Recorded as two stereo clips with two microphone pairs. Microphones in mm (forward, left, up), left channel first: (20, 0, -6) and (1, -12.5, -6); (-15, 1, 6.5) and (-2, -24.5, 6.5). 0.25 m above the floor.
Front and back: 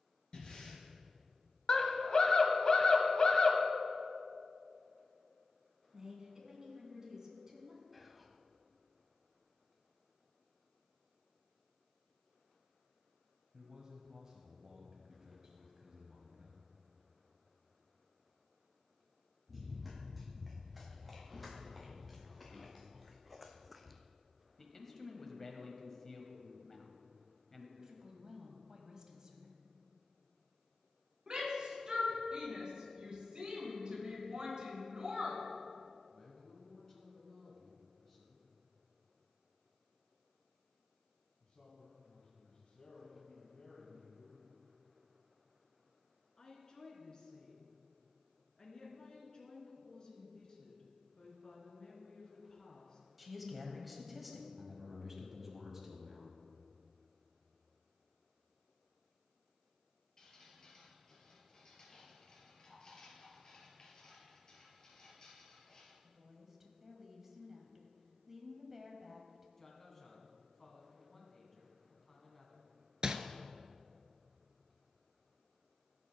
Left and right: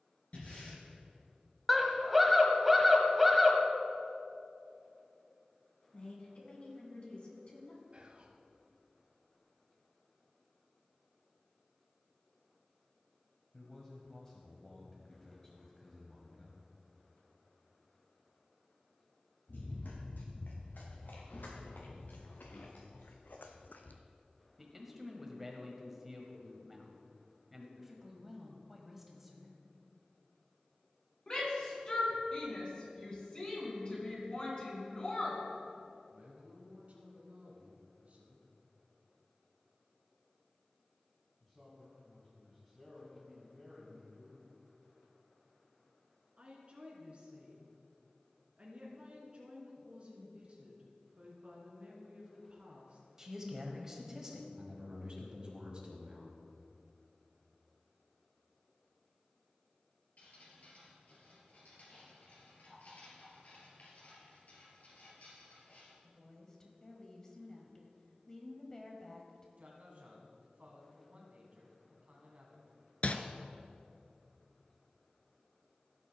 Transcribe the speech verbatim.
Nee, ik weet niet wanneer die is natuurlijk. It was impossible long to be friends with cousin Monica. The instrument was readily concealed in the mouth, and perfectly well, quite rested, sir. Mister Penis, you seem to be pointing north. Make a little more time to gobble, I said. Supper wasn't necessarily a very meager. I enjoyed this scene, and yet my enjoyment was embittered both by the memory of the past. She is gathering statistics. I never understood those words till now. The boys took their leave soon after, leading the bear back to Jean Valjean, followed from one danger upon another.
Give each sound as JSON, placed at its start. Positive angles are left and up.
{"t": 0.3, "sound": "breathing", "azimuth_deg": 80, "distance_m": 3.5}
{"t": 1.7, "sound": "a scream", "azimuth_deg": 20, "distance_m": 1.1}
{"t": 5.9, "sound": "a woman speaking", "azimuth_deg": 155, "distance_m": 2.5}
{"t": 7.9, "sound": "whispering", "azimuth_deg": -60, "distance_m": 1.2}
{"t": 13.5, "sound": "a man speaking", "azimuth_deg": 180, "distance_m": 1.4}
{"t": 19.5, "sound": "running footsteps", "azimuth_deg": 125, "distance_m": 4.0}
{"t": 24.6, "sound": "a man speaking", "azimuth_deg": 0, "distance_m": 1.3}
{"t": 27.8, "sound": "a woman speaking", "azimuth_deg": -135, "distance_m": 1.5}
{"t": 31.3, "sound": "a shout", "azimuth_deg": 170, "distance_m": 3.0}
{"t": 36.1, "sound": "a man speaking", "azimuth_deg": -25, "distance_m": 2.0}
{"t": 41.4, "sound": "a man speaking", "azimuth_deg": 25, "distance_m": 2.5}
{"t": 46.4, "sound": "a woman speaking", "azimuth_deg": -15, "distance_m": 2.5}
{"t": 53.2, "sound": "a man speaking", "azimuth_deg": -70, "distance_m": 1.3}
{"t": 54.6, "sound": "a man speaking", "azimuth_deg": -80, "distance_m": 1.8}
{"t": 60.2, "sound": "dripping", "azimuth_deg": 90, "distance_m": 2.5}
{"t": 66.0, "sound": "a woman speaking", "azimuth_deg": 160, "distance_m": 1.3}
{"t": 69.6, "sound": "a man speaking", "azimuth_deg": -40, "distance_m": 2.0}
{"t": 73.0, "sound": "crumpling", "azimuth_deg": 160, "distance_m": 0.6}